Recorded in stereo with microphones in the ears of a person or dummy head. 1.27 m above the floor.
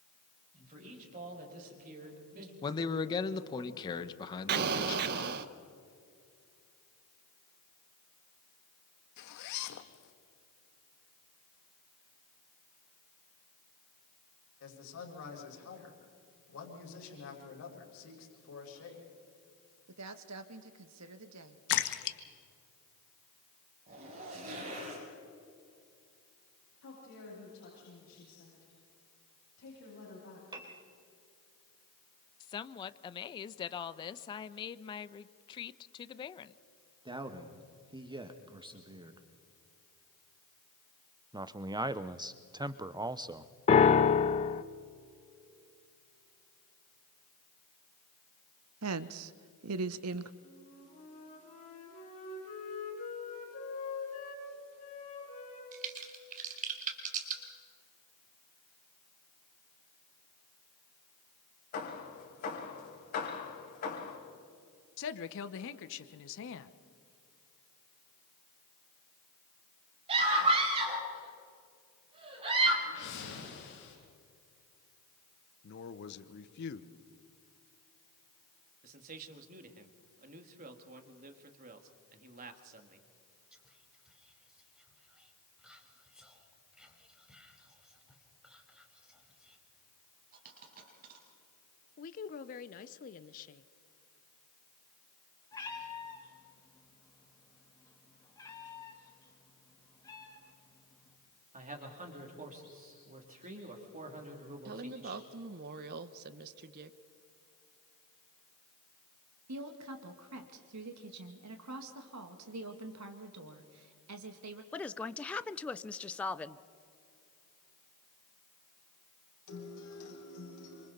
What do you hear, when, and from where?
0.5 s a man speaking: 35° right (ahead or behind), 6 m; by 2.5 s 45° right (ahead or behind), 4 m
2.6 s a man speaking: 25° left (ahead or behind), 1.1 m
4.5 s an explosion: 50° right (ahead or behind), 1.1 m
9.2 s a zipper: 65° left (ahead or behind), 1.1 m
14.6 s a man speaking: 85° left, 5.5 m
19.9 s a woman speaking: 80° right, 1.5 m
21.7 s a splash: 60° left (ahead or behind), 1.0 m
23.9 s a zipper: 40° right (ahead or behind), 6.5 m
26.8 s a woman speaking: 65° left (ahead or behind), 7 m
30.5 s a piano: 20° right (ahead or behind), 2.5 m
32.4 s a woman speaking: 25° left (ahead or behind), 0.7 m
37.0 s a man speaking: 25° right (ahead or behind), 1.6 m
41.3 s a man speaking: 20° right (ahead or behind), 0.6 m
43.7 s a piano: 25° left (ahead or behind), 0.5 m
48.8 s a woman speaking: 75° right (ahead or behind), 0.8 m
50.4 s a flute: 45° left (ahead or behind), 7.5 m
55.7 s a crack: 40° right (ahead or behind), 3 m
61.7 s hammering: 50° left (ahead or behind), 3 m
65.0 s a woman speaking: 60° left (ahead or behind), 1.1 m
70.1 s a scream: 30° right (ahead or behind), 6.5 m
72.8 s a whoosh: 65° left (ahead or behind), 5.5 m
75.6 s a man speaking: 55° left (ahead or behind), 1.1 m
78.8 s a man speaking: 40° right (ahead or behind), 1.9 m
83.5 s whispering: 5° right (ahead or behind), 3.5 m
90.3 s a dropped coin: 45° right (ahead or behind), 4.5 m
92.0 s a woman speaking: 45° left (ahead or behind), 0.8 m
95.5 s a cat meowing: 15° left (ahead or behind), 3 m
101.5 s a man speaking: 40° right (ahead or behind), 3 m
104.7 s a woman speaking: 50° right (ahead or behind), 1.0 m
109.5 s a woman speaking: 80° right, 1.7 m
114.7 s a woman speaking: 5° left (ahead or behind), 0.6 m
119.5 s a guitar: 75° left (ahead or behind), 5.5 m